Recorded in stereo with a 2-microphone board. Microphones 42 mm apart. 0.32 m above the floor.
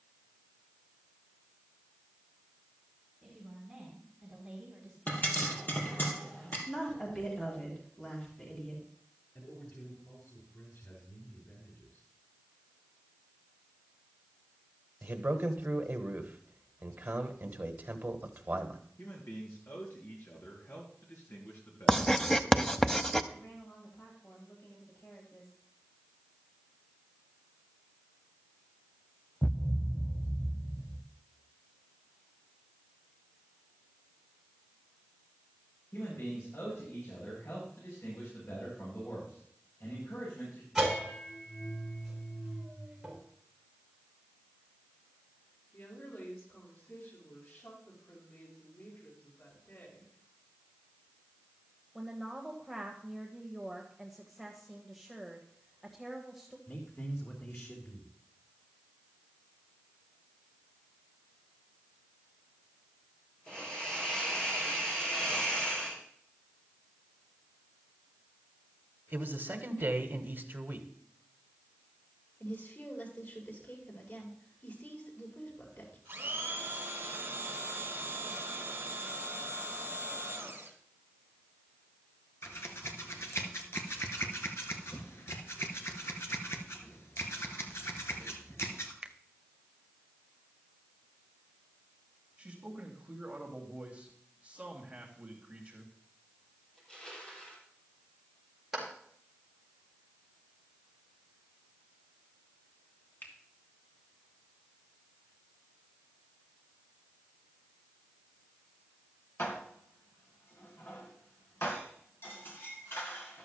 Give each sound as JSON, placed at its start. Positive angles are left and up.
{"t": 3.2, "sound": "a woman speaking", "side_deg": -5, "distance_m": 4.0}
{"t": 5.1, "sound": "a pop", "side_deg": 40, "distance_m": 3.5}
{"t": 6.7, "sound": "a woman speaking", "side_deg": 25, "distance_m": 3.5}
{"t": 9.3, "sound": "a man speaking", "side_deg": 55, "distance_m": 8.0}
{"t": 15.0, "sound": "a man speaking", "side_deg": -45, "distance_m": 1.5}
{"t": 19.0, "sound": "a man speaking", "side_deg": 60, "distance_m": 4.0}
{"t": 21.9, "sound": "writing", "side_deg": 15, "distance_m": 0.6}
{"t": 23.3, "sound": "a woman speaking", "side_deg": 70, "distance_m": 9.0}
{"t": 29.4, "sound": "a thud", "side_deg": 50, "distance_m": 0.7}
{"t": 35.9, "sound": "a man speaking", "side_deg": 80, "distance_m": 8.0}
{"t": 40.8, "sound": "a bell", "side_deg": -5, "distance_m": 5.5}
{"t": 45.7, "sound": "a woman speaking", "side_deg": 75, "distance_m": 6.0}
{"t": 52.0, "sound": "a woman speaking", "side_deg": -5, "distance_m": 1.4}
{"t": 56.7, "sound": "a man speaking", "side_deg": 60, "distance_m": 3.5}
{"t": 63.5, "sound": "a hiss", "side_deg": 20, "distance_m": 5.0}
{"t": 69.1, "sound": "a man speaking", "side_deg": -50, "distance_m": 1.6}
{"t": 72.4, "sound": "a woman speaking", "side_deg": 65, "distance_m": 5.0}
{"t": 76.1, "sound": "a blender", "side_deg": -65, "distance_m": 2.0}
{"t": 82.4, "sound": "scissors", "side_deg": 75, "distance_m": 1.5}
{"t": 89.0, "sound": "a finger snap", "side_deg": -20, "distance_m": 0.8}
{"t": 92.4, "sound": "a man speaking", "side_deg": -30, "distance_m": 2.0}
{"t": 96.8, "sound": "crushing", "side_deg": 20, "distance_m": 3.5}
{"t": 98.7, "sound": "a clap", "side_deg": -10, "distance_m": 5.0}
{"t": 103.2, "sound": "a finger snap", "side_deg": 50, "distance_m": 3.0}
{"t": 109.4, "sound": "dishes clattering", "side_deg": 60, "distance_m": 3.0}